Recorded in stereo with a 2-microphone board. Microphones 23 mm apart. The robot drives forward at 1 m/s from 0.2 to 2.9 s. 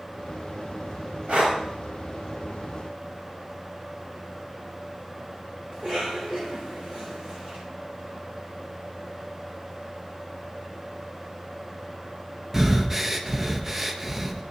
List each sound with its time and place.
1.3 s breathing: 55° right (ahead or behind), 4.5 m; by 1.6 s 50° right (ahead or behind), 4.5 m
5.7 s a cough: 35° right (ahead or behind), 4 m
12.5 s breathing: 10° right (ahead or behind), 0.7 m